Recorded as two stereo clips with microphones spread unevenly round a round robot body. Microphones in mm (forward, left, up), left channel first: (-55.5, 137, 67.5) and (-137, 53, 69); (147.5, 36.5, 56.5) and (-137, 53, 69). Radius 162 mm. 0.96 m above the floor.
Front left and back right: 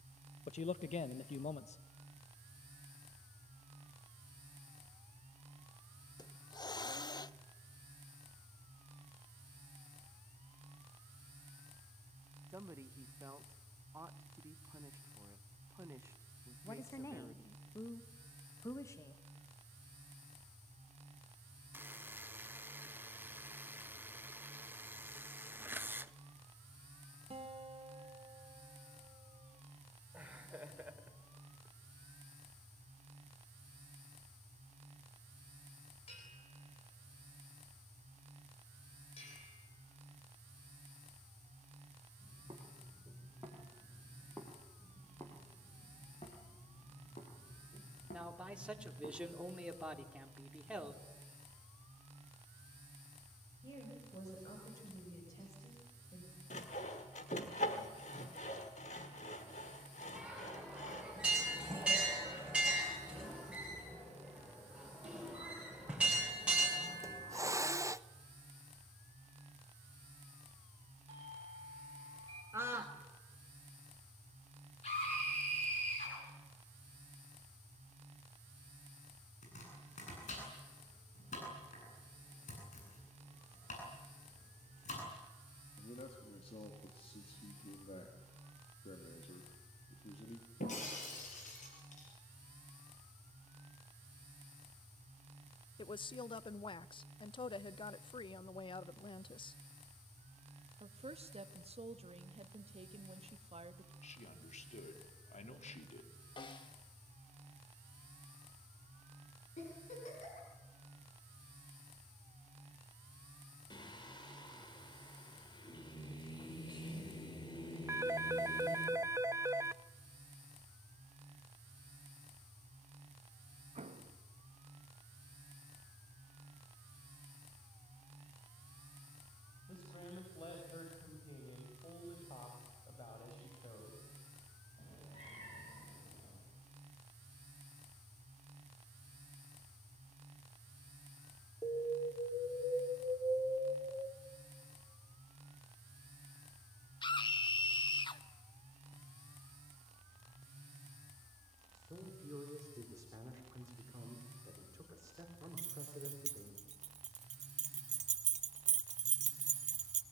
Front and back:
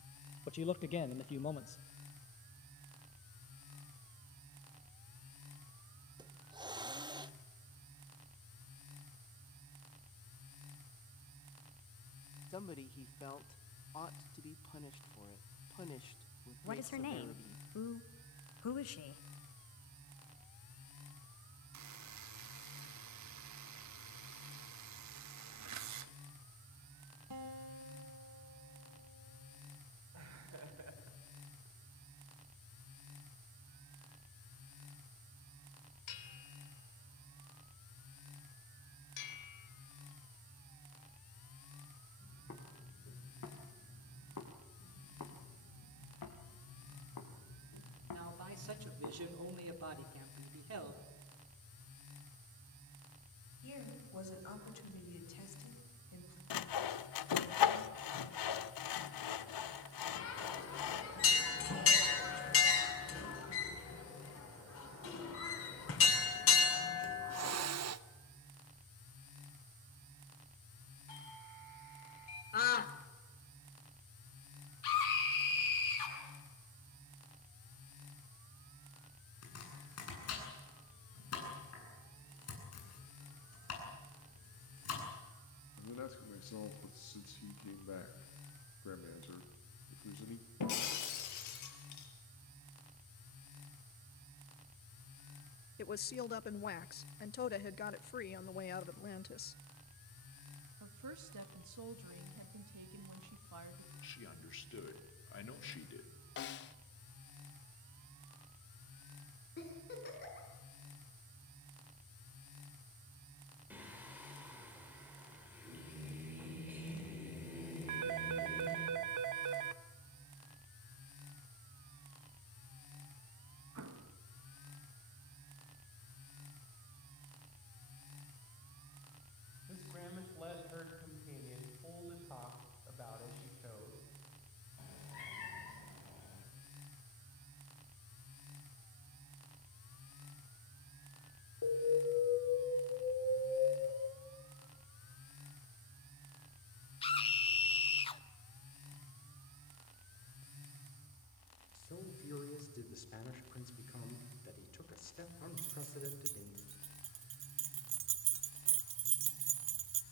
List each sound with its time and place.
0.5 s a man speaking: 60° left, 0.5 m
6.2 s a hiss: 100° left, 0.9 m
12.5 s a man speaking: 70° right, 0.6 m
16.6 s a woman speaking: 20° right, 0.8 m
21.7 s a buzzer: 150° left, 1.2 m
27.3 s a guitar: 160° right, 2 m
30.1 s laughter: 150° left, 4 m
36.1 s a bell: 10° right, 3.5 m
42.2 s footsteps: 60° right, 5.5 m; by 49.1 s 10° left, 5 m
48.1 s a man speaking: 145° left, 3 m
53.6 s a woman speaking: 25° right, 6.5 m
56.5 s sawing: 5° right, 1.2 m
60.1 s a bell: 50° right, 7 m
67.0 s a hiss: 165° left, 0.8 m
71.1 s a doorbell: 65° right, 7 m
72.5 s a scream: 60° right, 1.6 m
74.8 s a scream: 5° right, 10 m
79.4 s chopping: 30° left, 9.5 m
85.8 s a man speaking: 5° left, 1.8 m
90.6 s breaking glass: 15° left, 5 m
95.8 s a woman speaking: 35° left, 0.7 m
100.8 s a woman speaking: 160° right, 1.4 m
104.0 s a man speaking: 40° left, 2.5 m
106.4 s a snare drum: 20° left, 0.6 m
109.6 s a giggle: 50° left, 7 m
113.7 s singing: 95° left, 5 m
117.9 s a phone ringing: 160° left, 0.9 m
123.8 s an explosion: 145° right, 1.1 m
129.7 s a man speaking: 85° left, 5.5 m
134.8 s a cat meowing: 20° right, 4 m
141.6 s an alarm: 30° right, 4 m
147.0 s a scream: 55° left, 1.1 m
151.8 s a man speaking: 60° right, 4 m
155.6 s keys jangling: 135° right, 1.2 m